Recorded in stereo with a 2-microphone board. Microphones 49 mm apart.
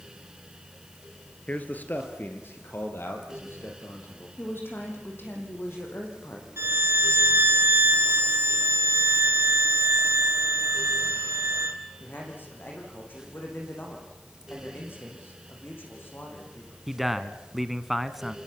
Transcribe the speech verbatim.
Here's the stuff, Phoenix, he called out as he stepped onto it. He was trying to pretend he was your Earth partner. Your habits of agriculture would have been developed, and your instincts of mutual slaughter. He died, leaving five sons.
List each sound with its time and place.
1.5 s a man speaking: 35° left (ahead or behind), 3 m; by 4.3 s 60° left (ahead or behind), 6.5 m
4.4 s a woman speaking: 55° left (ahead or behind), 7 m
6.6 s a violin: 65° right (ahead or behind), 1.8 m
12.0 s a man speaking: 45° left (ahead or behind), 8.5 m
16.9 s a man speaking: 5° right (ahead or behind), 1.2 m